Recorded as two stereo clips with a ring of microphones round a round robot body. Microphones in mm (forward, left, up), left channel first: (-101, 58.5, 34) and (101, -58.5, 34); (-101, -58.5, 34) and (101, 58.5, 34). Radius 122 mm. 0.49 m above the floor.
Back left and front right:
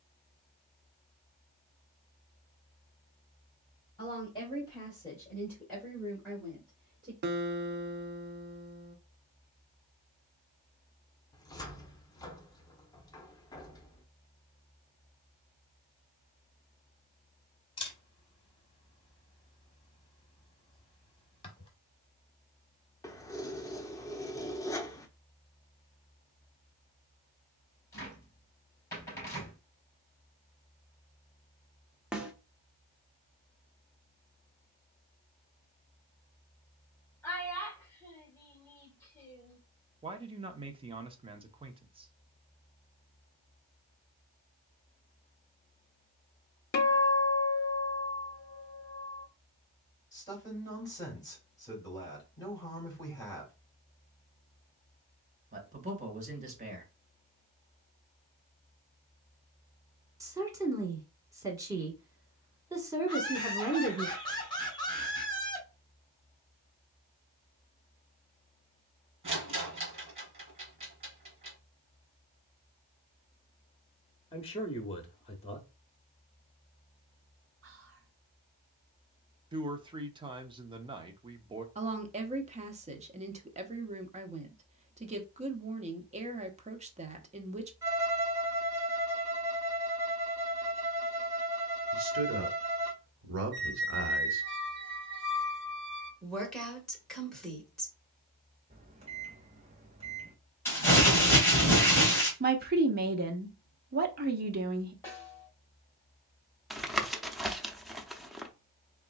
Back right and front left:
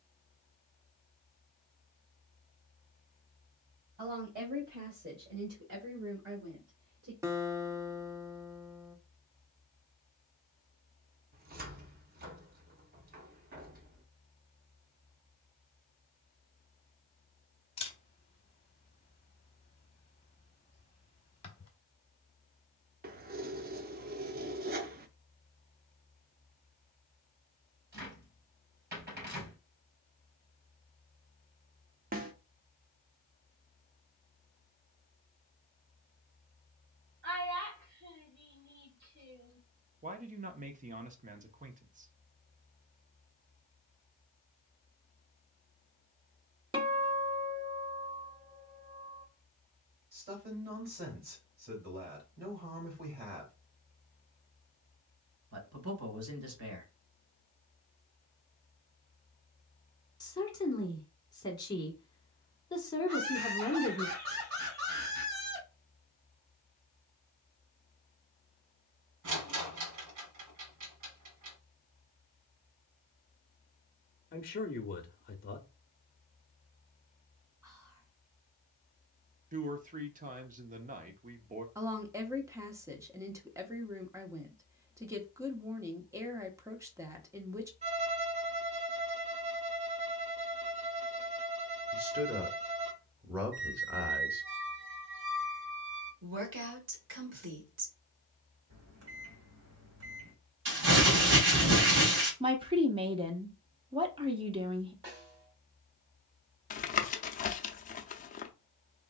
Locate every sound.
4.0 s a woman speaking: 80° left, 2.5 m; by 7.1 s 35° left, 1.7 m
7.2 s a guitar: 45° right, 0.6 m
11.3 s a cupboard door: 75° left, 0.8 m
17.8 s a camera shutter: 175° right, 1.2 m
23.0 s keys jangling: 75° left, 0.5 m
27.9 s a cupboard door: 75° left, 3 m
32.1 s a snare drum: 55° left, 0.9 m
37.2 s a child speaking: 70° left, 1.7 m
40.0 s a man speaking: 15° left, 0.7 m
46.7 s a guitar: 100° left, 0.5 m
50.1 s a man speaking: 75° left, 3 m
55.5 s a man speaking: 25° left, 1.8 m
60.2 s a woman speaking: 95° right, 1.5 m
63.1 s laughter: 80° left, 3 m
69.2 s a rattle: 35° left, 1.6 m
74.3 s a man speaking: 160° right, 0.8 m
77.6 s whispering: 45° right, 1.6 m
79.5 s a man speaking: 20° left, 0.7 m
81.8 s a woman speaking: 35° right, 0.8 m
87.8 s a violin: 30° left, 1.1 m
91.9 s a man speaking: 50° right, 1.5 m
93.5 s a squeak: 5° left, 1.3 m
96.2 s a woman speaking: 60° left, 1.6 m
98.7 s a microwave: 30° left, 1.2 m
100.7 s crumpling: 70° left, 2 m
102.4 s a woman speaking: 30° right, 0.8 m
105.0 s a snare drum: 70° left, 2.5 m
106.7 s tapping: 120° right, 0.6 m